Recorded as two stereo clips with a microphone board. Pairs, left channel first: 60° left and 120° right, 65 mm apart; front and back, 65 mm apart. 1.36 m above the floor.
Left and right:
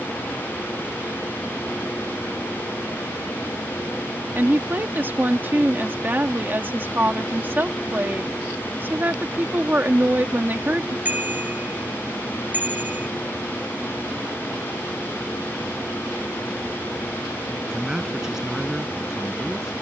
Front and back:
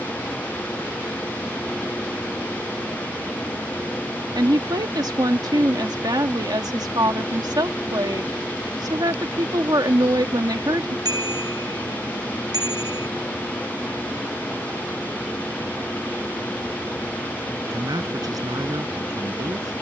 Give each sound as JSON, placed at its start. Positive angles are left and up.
{"t": 4.3, "sound": "a woman speaking", "azimuth_deg": 180}
{"t": 11.1, "sound": "a bicycle bell", "azimuth_deg": 175}
{"t": 17.6, "sound": "a man speaking", "azimuth_deg": 160}